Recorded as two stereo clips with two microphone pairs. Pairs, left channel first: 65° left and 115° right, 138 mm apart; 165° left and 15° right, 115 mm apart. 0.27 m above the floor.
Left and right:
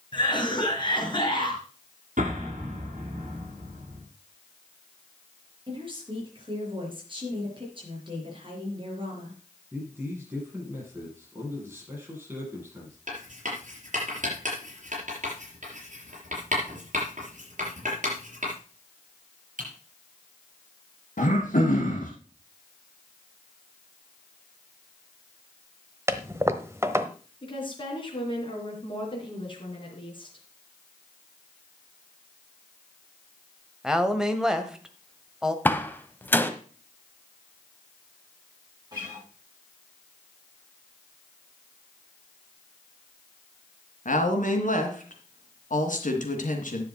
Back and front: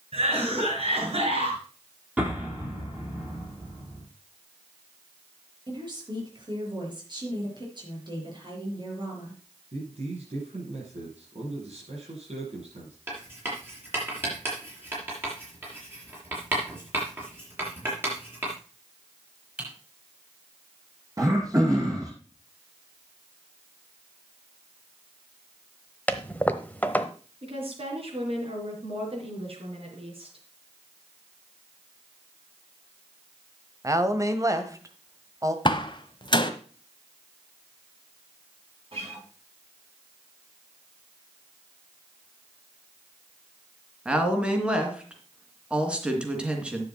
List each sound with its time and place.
0.1 s a cough: 10° left, 5 m
2.2 s an explosion: 95° right, 5 m
5.7 s a woman speaking: 65° right, 5 m
9.7 s a man speaking: 45° right, 8 m
13.1 s writing: 90° right, 5.5 m
19.6 s typing on a keyboard: 95° right, 6.5 m
21.2 s throat clearing: 45° left, 3 m
26.1 s a toilet flushing: 145° right, 0.9 m
27.4 s a woman speaking: 15° left, 4 m
33.8 s a woman speaking: 35° right, 1.4 m
35.6 s a door slam: 135° left, 1.0 m
38.9 s a guitar: 55° right, 7.5 m
44.0 s a woman speaking: 65° left, 2.5 m